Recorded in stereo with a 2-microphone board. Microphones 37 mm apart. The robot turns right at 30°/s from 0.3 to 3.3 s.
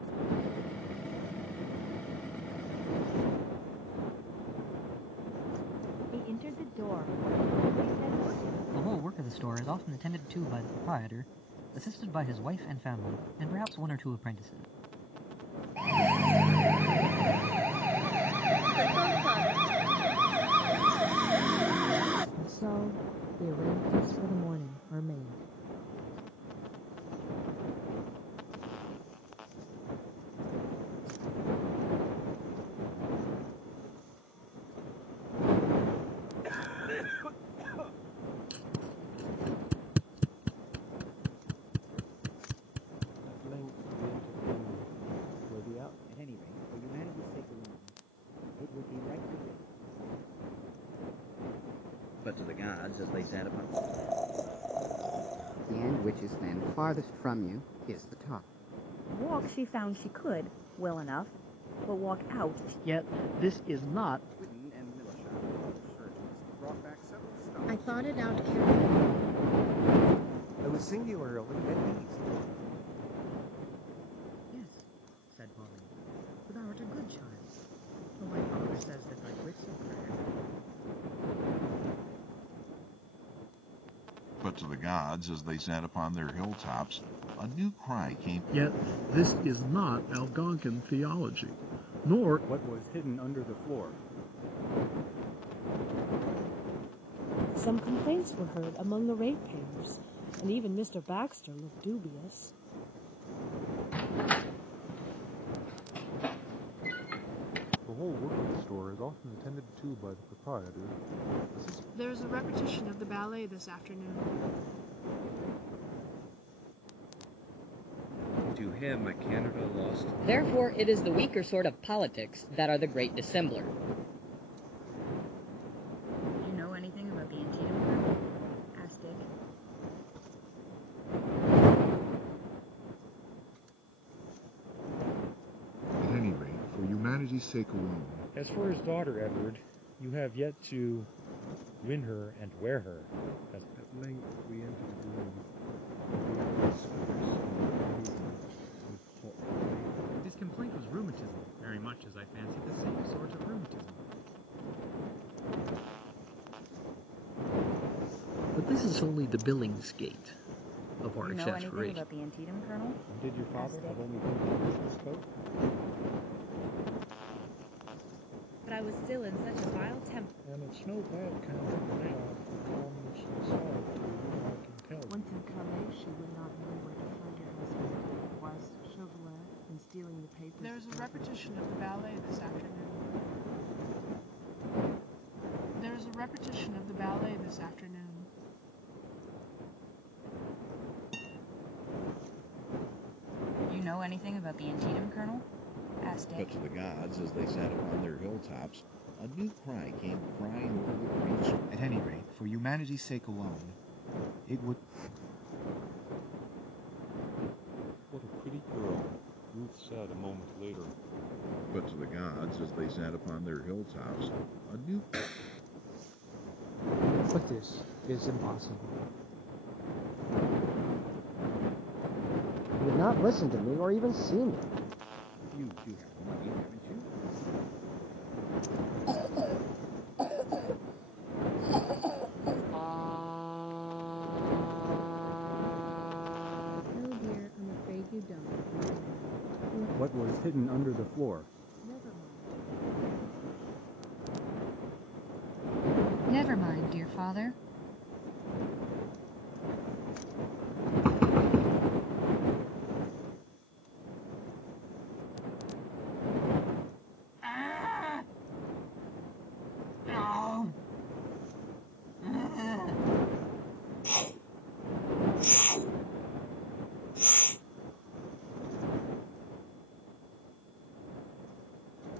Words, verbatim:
He entered the door. The whole work of the store is often attended to by the proprietor, assisted by his wife and family, and perhaps one or two apprentices. So, the arrangements for the morning are made. But to the gods, as they sat upon the end, which is then farthest from you, is the top. Walk she found she could, well enough, but walk out. Yet this is not. I thought it out carefully. I was singularly at ease. Yes, said Pauline, but thou art a good child, though my father says that thy wits are fair. But to the gods, as they sat upon their hilltops, a new cry came. Yet this is not Algonquin theology, nor what was hidden under the floor. Some complaints were heard among the ratepayers, and even Mister Baxter looked dubious. The whole work of the store is often attended to by the proprietor. There's a repetition of the ballet this afternoon. To him, a Canada lost. Therefore, it is the weaker sort of politics that are the great dissembler. Do you know anything about the Antietam War? Asked David. At any rate, for humanity's sake alone. As for his daughter, Edward, you have yet to win her and wear her. As at length we entered the room. His complaint was rheumatism, very much as I fancied the same sort of rheumatism. But this is only the Billingsgate of our exasperation. You know anything about the Antietam, Colonel? And did your father have only been to this coat? But I was still in such a vile temper. And it's no bad kind of layoff for calmness and solitude, I can tell you. Once in Calais, she would not know where to find her husband, was Chauvelin in stealing the papers. There's a repetition of the ballet this afternoon. There's a repetition of the ballet this afternoon. Do you know anything about the Antietam, Colonel? Asked Dick. But to the gods, as they sat upon their hilltops, a new cry came crying over the breach. At any rate, for humanity's sake alone, it would... What a pretty girl, Ruth said a moment later. But to the gods, as they sat upon their hilltops, a new... But this is impossible. You have not listened to me or even seen me. You do have money, haven't you? No, dear, I'm afraid you don't. What was hidden under the floor? Never mind. Never mind, dear father.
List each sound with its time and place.
6.1 s a woman speaking: 65° right (ahead or behind)
8.7 s a man speaking: 15° right (ahead or behind)
13.7 s a finger snap: 5° left (ahead or behind)
15.8 s a siren: 70° right (ahead or behind); by 22.3 s 45° right (ahead or behind)
22.4 s a woman speaking: 45° right (ahead or behind)
36.4 s a cough: 15° right (ahead or behind)
38.5 s tape being pulled: 45° right (ahead or behind)
43.3 s a man speaking: 60° left (ahead or behind)
46.1 s a man speaking: 70° left (ahead or behind)
52.2 s a man speaking: 65° left (ahead or behind)
53.7 s boiling: 5° left (ahead or behind)
55.7 s a man speaking: 35° left (ahead or behind)
59.1 s a woman speaking: 60° left (ahead or behind)
62.9 s a man speaking: 25° left (ahead or behind)
64.4 s a man speaking: 10° right (ahead or behind)
67.7 s a woman speaking: 10° left (ahead or behind)
70.6 s a man speaking: 10° right (ahead or behind)
74.5 s a man speaking: 45° right (ahead or behind)
84.4 s a man speaking: 20° right (ahead or behind)
88.5 s a man speaking: 55° right (ahead or behind)
92.5 s a man speaking: 65° left (ahead or behind)
97.6 s a woman speaking: 75° left (ahead or behind)
103.9 s a dog barking: 45° left (ahead or behind)
107.9 s a man speaking: 40° right (ahead or behind)
112.0 s a woman speaking: 10° right (ahead or behind)
118.6 s a man speaking: 5° right (ahead or behind)
120.2 s a man speaking: 30° left (ahead or behind)
126.4 s a woman speaking: 60° right (ahead or behind)
136.0 s a man speaking: 30° right (ahead or behind)
138.4 s a man speaking: 50° left (ahead or behind)
143.8 s a man speaking: 55° left (ahead or behind)
150.2 s a man speaking: 45° right (ahead or behind)
158.6 s a man speaking: 10° left (ahead or behind)
161.2 s a woman speaking: 45° left (ahead or behind)
163.1 s a man speaking: 75° left (ahead or behind)
168.7 s a woman speaking: 55° right (ahead or behind)
170.4 s a man speaking: centre (ahead or behind)
175.1 s a woman speaking: 5° right (ahead or behind)
180.6 s a woman speaking: 5° right (ahead or behind)
185.8 s a woman speaking: 15° right (ahead or behind)
191.1 s a guitar: 5° right (ahead or behind)
193.7 s a woman speaking: 20° right (ahead or behind)
196.4 s a man speaking: 5° left (ahead or behind)
201.7 s a man speaking: 25° left (ahead or behind)
204.8 s a whoosh: 30° right (ahead or behind)
208.1 s a man speaking: 30° right (ahead or behind)
211.7 s a man speaking: 20° left (ahead or behind)
215.1 s a gunshot: 20° left (ahead or behind)
217.3 s a man speaking: 40° right (ahead or behind)
222.8 s a man speaking: 20° right (ahead or behind)
225.5 s a man speaking: 65° left (ahead or behind)
229.1 s a cough: 40° right (ahead or behind)
232.7 s a trumpet: centre (ahead or behind)
236.9 s a woman speaking: centre (ahead or behind)
240.0 s a man speaking: 85° right
241.8 s a woman speaking: 35° left (ahead or behind)
246.3 s a woman speaking: 10° right (ahead or behind)
251.1 s knocking: 40° right (ahead or behind)
257.4 s a shout: 15° left (ahead or behind)
264.1 s a whoosh: 65° left (ahead or behind)